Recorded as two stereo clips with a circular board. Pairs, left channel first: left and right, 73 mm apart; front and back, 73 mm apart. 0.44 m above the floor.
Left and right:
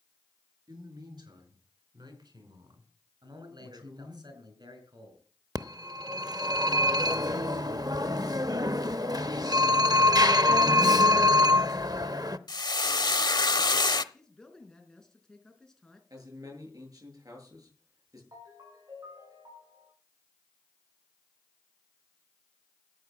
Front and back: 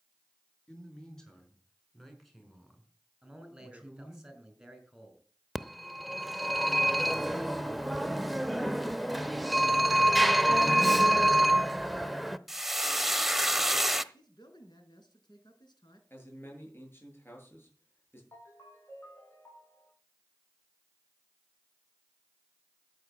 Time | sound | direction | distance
0.7 | a man speaking | 75° right | 7 m
3.2 | a man speaking | 100° right | 5 m
5.5 | a phone ringing | 90° right | 0.8 m
12.5 | frying | 95° left | 0.8 m
14.1 | a man speaking | 5° left | 4 m
16.1 | a man speaking | 60° right | 8.5 m
18.3 | a ringtone | 55° right | 8.5 m